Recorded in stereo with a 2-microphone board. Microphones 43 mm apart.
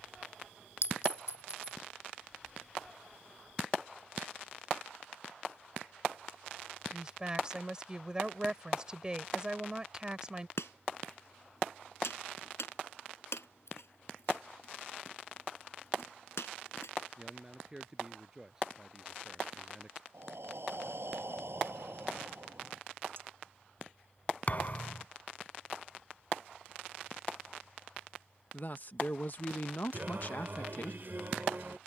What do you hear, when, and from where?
0.8 s a clink: 85° left
6.9 s a woman speaking: 15° right (ahead or behind)
10.6 s chopping: 90° left
17.2 s a man speaking: 10° right (ahead or behind)
20.1 s breathing: 70° right (ahead or behind)
23.2 s dishes clattering: 65° right (ahead or behind)
24.5 s a thud: 40° left (ahead or behind)
28.5 s a man speaking: 40° left (ahead or behind)
29.9 s singing: 50° right (ahead or behind)